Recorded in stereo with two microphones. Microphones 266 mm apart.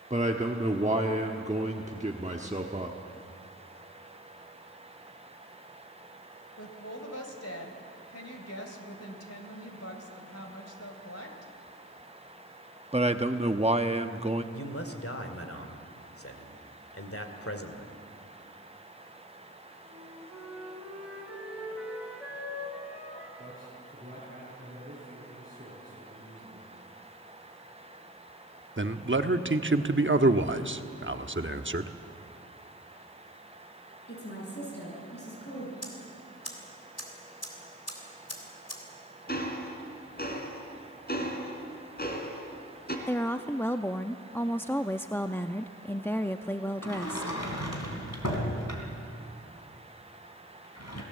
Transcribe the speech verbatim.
but I don't know why I am going to give myself up. With all of us dead, can you guess within ten million bucks of how much they'll collect? But I don't know why I am going... You must die, Manon said, and that presently. Then let her teach him to be otherwise, Alice had answered. It's my sister, Missus Cole. They are often well-born, almost always well-mannered, invariably well-dressed.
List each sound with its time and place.
0.1 s a man speaking: 25° right (ahead or behind), 1.2 m
6.6 s a woman speaking: 65° left (ahead or behind), 2.5 m
12.9 s a man speaking: 25° right (ahead or behind), 0.9 m
14.5 s a man speaking: 55° left (ahead or behind), 2 m
19.9 s a flute: 5° right (ahead or behind), 4 m
23.4 s a man speaking: 30° right (ahead or behind), 8 m
28.8 s a man speaking: 45° right (ahead or behind), 1.0 m
34.1 s a woman speaking: 40° left (ahead or behind), 8 m
35.8 s ticking: 65° left (ahead or behind), 3.5 m
39.3 s ticking: 35° left (ahead or behind), 2.5 m
43.1 s a woman speaking: 10° left (ahead or behind), 0.5 m
46.8 s a sliding door: 75° left (ahead or behind), 3.5 m